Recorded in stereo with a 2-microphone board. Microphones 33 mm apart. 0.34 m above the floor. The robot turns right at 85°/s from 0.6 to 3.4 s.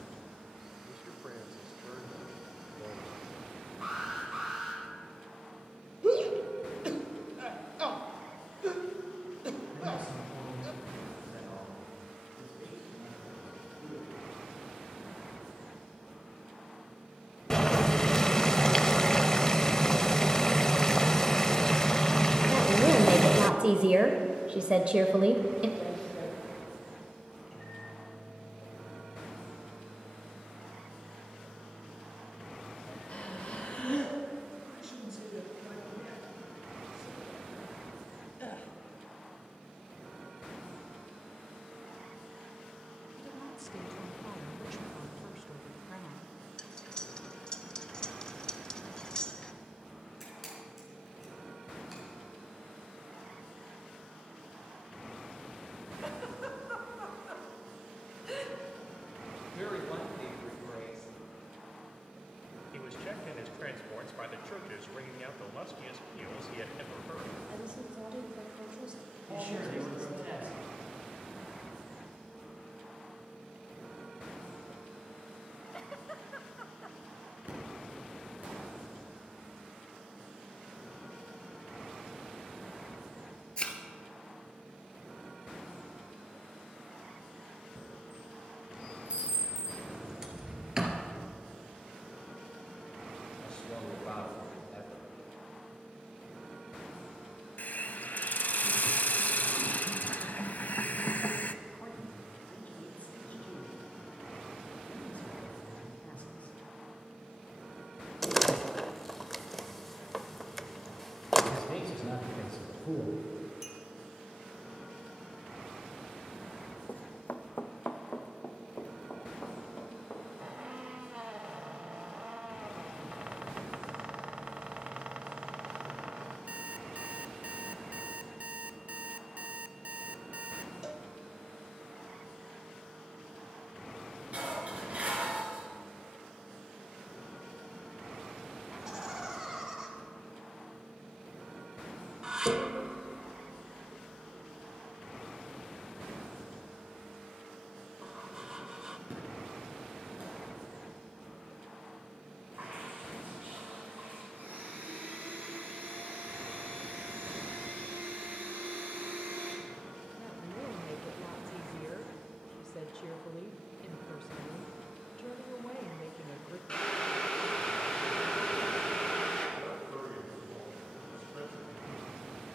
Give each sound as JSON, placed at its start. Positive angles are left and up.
{"t": 0.8, "sound": "a man speaking", "side_deg": -25, "distance_m": 0.9}
{"t": 3.8, "sound": "an alarm", "side_deg": -20, "distance_m": 3.5}
{"t": 6.0, "sound": "a shout", "side_deg": -35, "distance_m": 1.1}
{"t": 9.7, "sound": "a man speaking", "side_deg": -45, "distance_m": 4.5}
{"t": 12.4, "sound": "a man speaking", "side_deg": -45, "distance_m": 5.0}
{"t": 17.5, "sound": "boiling", "side_deg": 15, "distance_m": 0.5}
{"t": 22.5, "sound": "a woman speaking", "side_deg": -35, "distance_m": 0.9}
{"t": 25.8, "sound": "footsteps", "side_deg": 15, "distance_m": 4.0}
{"t": 27.4, "sound": "a microwave", "side_deg": 10, "distance_m": 6.5}
{"t": 33.1, "sound": "breathing", "side_deg": 40, "distance_m": 2.0}
{"t": 34.6, "sound": "a man speaking", "side_deg": -20, "distance_m": 3.5}
{"t": 38.4, "sound": "a gasp", "side_deg": 55, "distance_m": 0.9}
{"t": 43.2, "sound": "a woman speaking", "side_deg": 5, "distance_m": 1.0}
{"t": 46.6, "sound": "cutlery clinking", "side_deg": 25, "distance_m": 0.6}
{"t": 50.2, "sound": "a camera shutter", "side_deg": 0, "distance_m": 4.5}
{"t": 56.0, "sound": "a giggle", "side_deg": -10, "distance_m": 1.4}
{"t": 59.5, "sound": "a woman speaking", "side_deg": 15, "distance_m": 1.4}
{"t": 62.7, "sound": "a man speaking", "side_deg": 20, "distance_m": 1.2}
{"t": 67.5, "sound": "a woman speaking", "side_deg": -35, "distance_m": 1.6}
{"t": 69.3, "sound": "a man speaking", "side_deg": -50, "distance_m": 3.0}
{"t": 75.7, "sound": "a giggle", "side_deg": 15, "distance_m": 0.5}
{"t": 77.5, "sound": "an explosion", "side_deg": -65, "distance_m": 4.5}
{"t": 83.6, "sound": "a thud", "side_deg": 30, "distance_m": 1.5}
{"t": 87.8, "sound": "a chime", "side_deg": -30, "distance_m": 3.0}
{"t": 89.9, "sound": "a sliding door", "side_deg": -20, "distance_m": 2.0}
{"t": 93.4, "sound": "a man speaking", "side_deg": 30, "distance_m": 2.0}
{"t": 97.6, "sound": "a hiss", "side_deg": 60, "distance_m": 0.6}
{"t": 101.6, "sound": "a man speaking", "side_deg": 45, "distance_m": 2.5}
{"t": 108.2, "sound": "a door slam", "side_deg": 5, "distance_m": 0.6}
{"t": 111.5, "sound": "a man speaking", "side_deg": 15, "distance_m": 1.6}
{"t": 113.6, "sound": "a clink", "side_deg": -15, "distance_m": 2.0}
{"t": 116.9, "sound": "running footsteps", "side_deg": 65, "distance_m": 0.7}
{"t": 120.4, "sound": "a squeak", "side_deg": -35, "distance_m": 0.7}
{"t": 126.5, "sound": "an alarm clock", "side_deg": -45, "distance_m": 0.5}
{"t": 130.8, "sound": "a cowbell", "side_deg": -20, "distance_m": 0.7}
{"t": 134.3, "sound": "dishes clattering", "side_deg": -45, "distance_m": 3.0}
{"t": 138.7, "sound": "laughter", "side_deg": -15, "distance_m": 3.5}
{"t": 142.2, "sound": "dishes clattering", "side_deg": -20, "distance_m": 0.5}
{"t": 149.1, "sound": "an explosion", "side_deg": -60, "distance_m": 5.5}
{"t": 152.5, "sound": "dripping", "side_deg": -75, "distance_m": 6.5}
{"t": 154.3, "sound": "a blender", "side_deg": -70, "distance_m": 3.0}
{"t": 160.2, "sound": "a woman speaking", "side_deg": 20, "distance_m": 0.8}
{"t": 166.7, "sound": "boiling", "side_deg": 25, "distance_m": 3.5}
{"t": 169.6, "sound": "a man speaking", "side_deg": -80, "distance_m": 5.5}